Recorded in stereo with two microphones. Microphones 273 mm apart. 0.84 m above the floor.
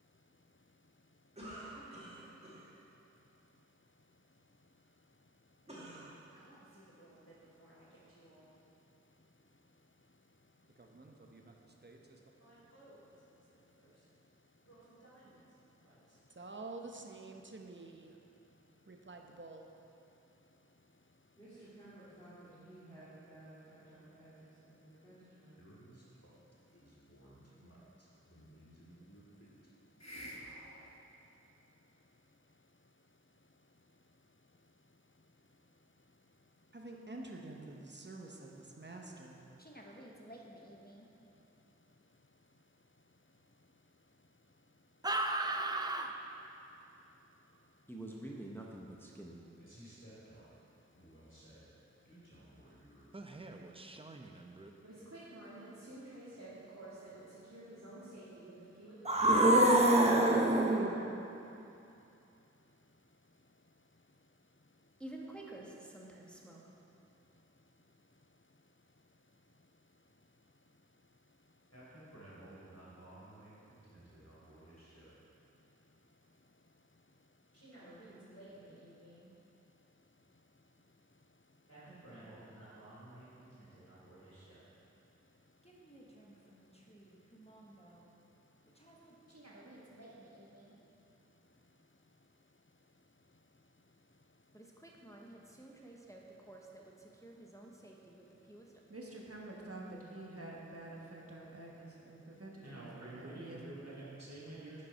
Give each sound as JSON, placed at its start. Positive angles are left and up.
{"t": 1.4, "sound": "a cough", "side_deg": -20, "distance_m": 2.0}
{"t": 6.3, "sound": "a woman speaking", "side_deg": 50, "distance_m": 1.2}
{"t": 10.7, "sound": "a man speaking", "side_deg": -40, "distance_m": 0.7}
{"t": 12.4, "sound": "a man speaking", "side_deg": 65, "distance_m": 3.0}
{"t": 16.3, "sound": "a woman speaking", "side_deg": -45, "distance_m": 0.7}
{"t": 21.4, "sound": "a woman speaking", "side_deg": 15, "distance_m": 2.5}
{"t": 25.6, "sound": "a man speaking", "side_deg": 60, "distance_m": 1.8}
{"t": 30.0, "sound": "a hiss", "side_deg": 70, "distance_m": 0.9}
{"t": 36.7, "sound": "a woman speaking", "side_deg": -40, "distance_m": 0.9}
{"t": 39.6, "sound": "a woman speaking", "side_deg": 35, "distance_m": 0.9}
{"t": 45.0, "sound": "a scream", "side_deg": -15, "distance_m": 0.5}
{"t": 47.9, "sound": "a man speaking", "side_deg": 10, "distance_m": 0.6}
{"t": 49.6, "sound": "a man speaking", "side_deg": 40, "distance_m": 2.5}
{"t": 53.1, "sound": "a man speaking", "side_deg": -20, "distance_m": 0.6}
{"t": 54.8, "sound": "a woman speaking", "side_deg": -70, "distance_m": 1.7}
{"t": 59.0, "sound": "a scream", "side_deg": -25, "distance_m": 0.8}
{"t": 65.0, "sound": "a woman speaking", "side_deg": 5, "distance_m": 1.1}
{"t": 71.7, "sound": "a man speaking", "side_deg": 70, "distance_m": 3.0}
{"t": 77.5, "sound": "a woman speaking", "side_deg": 60, "distance_m": 3.5}
{"t": 81.7, "sound": "a man speaking", "side_deg": 65, "distance_m": 3.0}
{"t": 85.6, "sound": "a woman speaking", "side_deg": 20, "distance_m": 1.2}
{"t": 89.3, "sound": "a woman speaking", "side_deg": -65, "distance_m": 1.5}
{"t": 94.5, "sound": "a woman speaking", "side_deg": 10, "distance_m": 0.8}
{"t": 98.9, "sound": "a woman speaking", "side_deg": -55, "distance_m": 1.2}
{"t": 102.6, "sound": "a man speaking", "side_deg": -70, "distance_m": 2.0}